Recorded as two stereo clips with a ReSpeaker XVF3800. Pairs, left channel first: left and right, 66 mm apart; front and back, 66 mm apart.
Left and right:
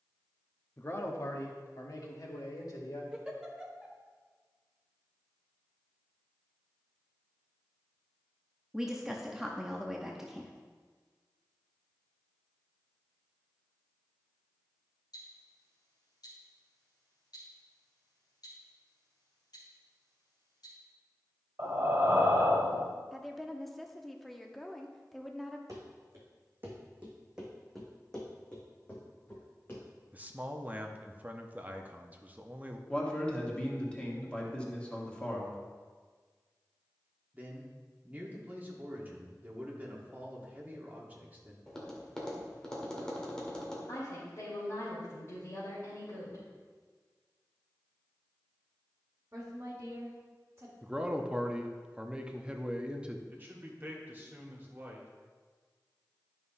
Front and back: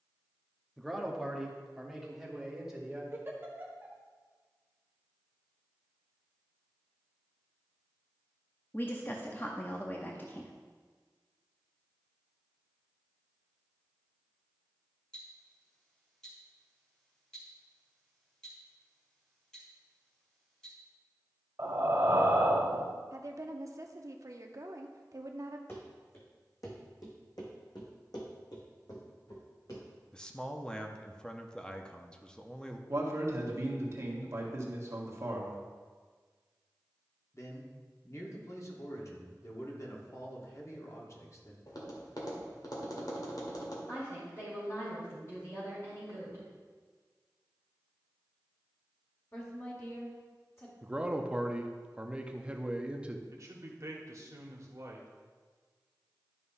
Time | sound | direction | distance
0.8 | a man speaking | 85° left | 0.9 m
3.1 | a giggle | 160° right | 1.2 m
8.7 | a woman speaking | 15° right | 0.7 m
15.1 | ticking | 80° left | 3 m
21.6 | breathing | 135° right | 1.3 m
23.1 | a woman speaking | 175° left | 0.8 m
25.7 | running footsteps | 55° right | 2.5 m
30.1 | a man speaking | 60° right | 0.7 m
32.9 | a man speaking | 160° left | 1.5 m
37.3 | a man speaking | 30° right | 1.6 m
41.7 | tapping | 10° left | 1.8 m
43.9 | a woman speaking | 45° left | 3 m
49.3 | a woman speaking | 45° right | 1.9 m
50.8 | a man speaking | 135° right | 0.6 m
53.3 | a man speaking | 145° right | 1.4 m